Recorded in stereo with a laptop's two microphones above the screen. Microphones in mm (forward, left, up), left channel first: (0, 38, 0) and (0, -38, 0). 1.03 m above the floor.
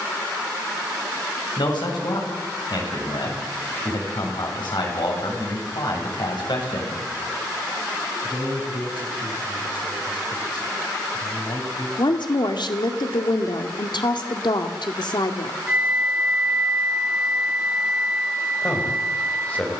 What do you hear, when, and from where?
1.6 s a man speaking: 75° left (ahead or behind), 7.5 m
8.2 s a man speaking: 70° left (ahead or behind), 6 m
12.0 s a woman speaking: 75° left (ahead or behind), 2 m
15.7 s a flute: 20° right (ahead or behind), 2.5 m
18.6 s a man speaking: 20° left (ahead or behind), 4.5 m